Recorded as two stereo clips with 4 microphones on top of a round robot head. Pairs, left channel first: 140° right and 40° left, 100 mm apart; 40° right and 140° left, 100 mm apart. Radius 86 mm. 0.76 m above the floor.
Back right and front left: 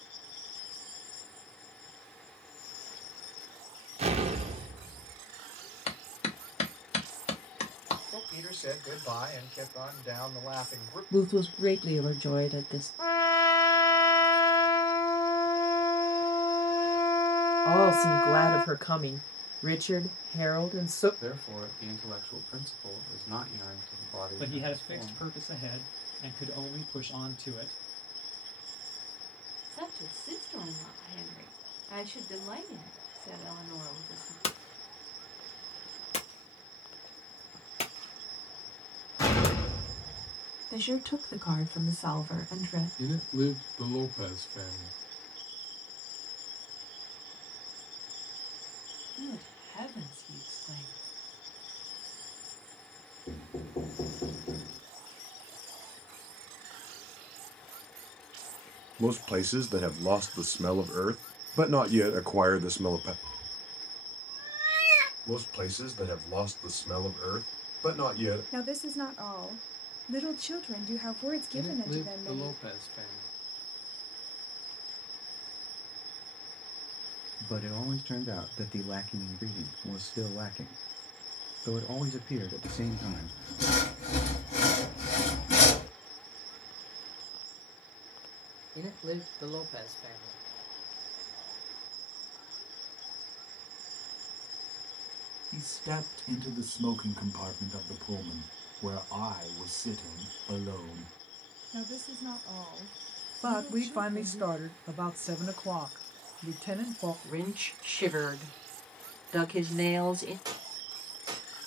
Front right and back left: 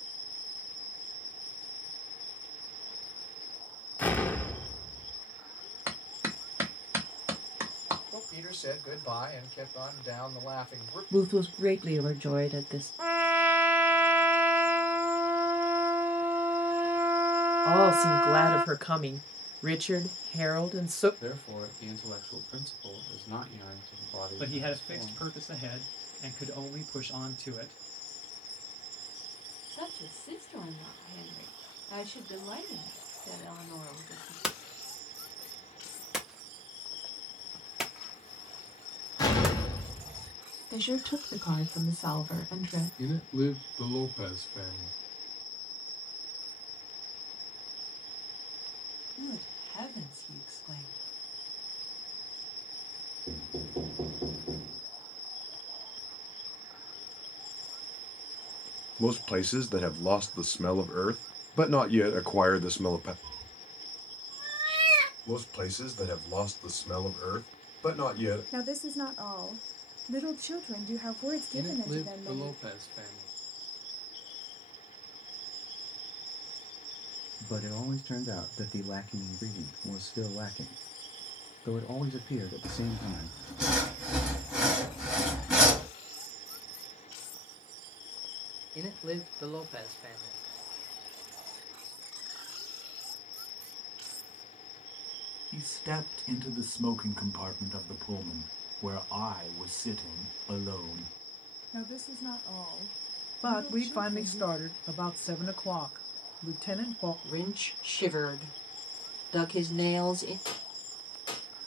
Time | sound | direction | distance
4.0 | an explosion | 35° left | 0.5 m
5.9 | a clap | 150° right | 1.0 m
8.1 | a man speaking | 80° right | 2 m
11.1 | a woman speaking | 155° right | 0.6 m
13.0 | a trumpet | 160° right | 0.5 m
17.6 | a woman speaking | 130° right | 0.8 m
21.2 | a man speaking | 35° right | 1.8 m
24.4 | a man speaking | 105° right | 1.4 m
29.7 | a woman speaking | 40° right | 1.6 m
34.4 | hammering | 130° right | 0.8 m
39.2 | an explosion | 85° right | 1.0 m
40.7 | a woman speaking | 80° right | 2 m
43.0 | a man speaking | 85° right | 2 m
49.2 | a woman speaking | 90° right | 1.7 m
53.3 | knocking | 175° right | 1.0 m
59.0 | a man speaking | 25° left | 0.6 m
63.2 | a cat meowing | 100° left | 0.6 m
65.2 | a man speaking | 85° right | 1.9 m
68.5 | a woman speaking | 115° left | 0.7 m
71.5 | a man speaking | straight behind | 0.9 m
77.4 | a man speaking | 65° right | 0.6 m
82.6 | sawing | 130° right | 1.2 m
88.8 | a man speaking | 70° left | 0.9 m
95.5 | a man speaking | 70° left | 1.2 m
101.7 | a woman speaking | straight ahead | 1.1 m
103.4 | a woman speaking | 10° left | 0.7 m
107.2 | a woman speaking | 30° right | 1.4 m
110.5 | a gunshot | 10° right | 0.8 m